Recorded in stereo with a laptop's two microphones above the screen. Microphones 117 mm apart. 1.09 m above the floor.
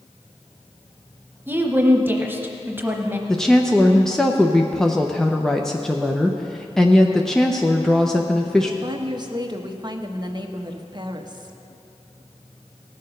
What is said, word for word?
You wouldn't darest, retorted Mick. The Chancellor himself would be puzzled how to write such a letter, and yet the Chancellor draws up an official... Five years later, we find them in the neighborhood of Paris.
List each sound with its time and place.
1.5 s a woman speaking: 15° right (ahead or behind), 0.8 m
3.3 s a woman speaking: 5° left (ahead or behind), 0.7 m
8.8 s a woman speaking: 40° right (ahead or behind), 1.2 m